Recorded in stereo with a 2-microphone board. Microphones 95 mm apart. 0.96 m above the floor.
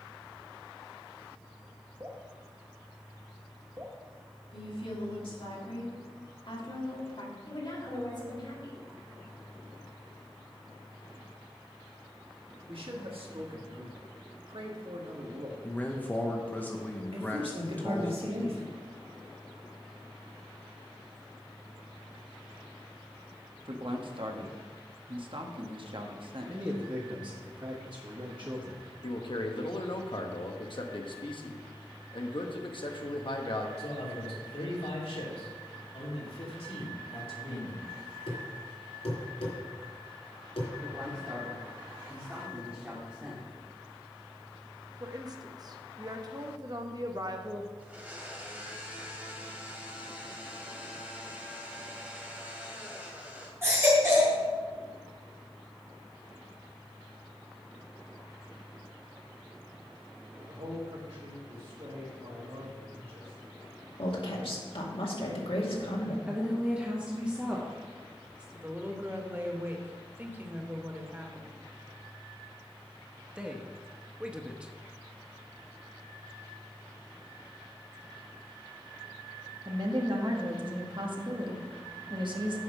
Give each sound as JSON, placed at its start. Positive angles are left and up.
{"t": 2.0, "sound": "dripping", "side_deg": -35, "distance_m": 1.0}
{"t": 4.5, "sound": "a woman speaking", "side_deg": 65, "distance_m": 2.5}
{"t": 7.5, "sound": "a woman speaking", "side_deg": 55, "distance_m": 3.5}
{"t": 12.7, "sound": "a man speaking", "side_deg": -65, "distance_m": 1.8}
{"t": 15.6, "sound": "a man speaking", "side_deg": 15, "distance_m": 0.9}
{"t": 17.1, "sound": "a man speaking", "side_deg": -75, "distance_m": 1.8}
{"t": 23.6, "sound": "a man speaking", "side_deg": -60, "distance_m": 1.1}
{"t": 26.5, "sound": "a man speaking", "side_deg": -50, "distance_m": 1.3}
{"t": 29.0, "sound": "a man speaking", "side_deg": 55, "distance_m": 1.1}
{"t": 33.8, "sound": "a man speaking", "side_deg": 75, "distance_m": 3.0}
{"t": 38.3, "sound": "a thud", "side_deg": 80, "distance_m": 3.5}
{"t": 40.8, "sound": "a man speaking", "side_deg": -20, "distance_m": 1.8}
{"t": 45.0, "sound": "a woman speaking", "side_deg": -40, "distance_m": 1.0}
{"t": 47.8, "sound": "a blender", "side_deg": -15, "distance_m": 1.7}
{"t": 53.6, "sound": "a baby crying", "side_deg": -25, "distance_m": 3.5}
{"t": 60.5, "sound": "a man speaking", "side_deg": -65, "distance_m": 2.0}
{"t": 64.0, "sound": "a woman speaking", "side_deg": 70, "distance_m": 2.0}
{"t": 66.3, "sound": "a woman speaking", "side_deg": -10, "distance_m": 1.0}
{"t": 68.5, "sound": "a woman speaking", "side_deg": -20, "distance_m": 1.4}
{"t": 73.3, "sound": "a man speaking", "side_deg": -10, "distance_m": 0.9}
{"t": 79.7, "sound": "a woman speaking", "side_deg": -55, "distance_m": 1.4}